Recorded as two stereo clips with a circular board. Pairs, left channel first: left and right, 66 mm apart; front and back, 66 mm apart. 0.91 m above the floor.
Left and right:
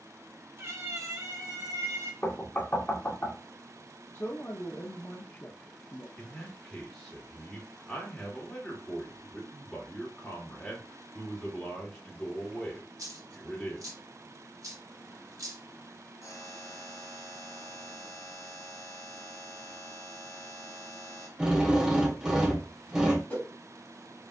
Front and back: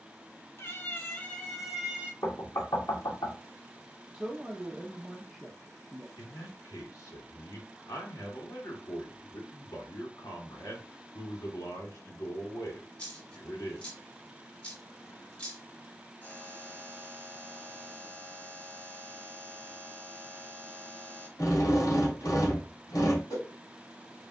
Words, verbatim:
So I will end my chapter. In that case, said he, I have a letter for you, written by your comrade, who is obliged to go away. Here it is.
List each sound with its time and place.
0.6 s a cat meowing: 45° right, 2.5 m; by 2.1 s 110° right, 1.9 m
2.2 s knocking: 30° left, 1.4 m
4.1 s a man speaking: 110° left, 0.8 m
6.2 s a man speaking: 10° left, 2 m
13.0 s a dropped coin: 70° right, 2.5 m
16.2 s a buzzer: 60° left, 1.9 m
21.4 s a drill: 10° right, 1.3 m
23.3 s a whoosh: 25° left, 3 m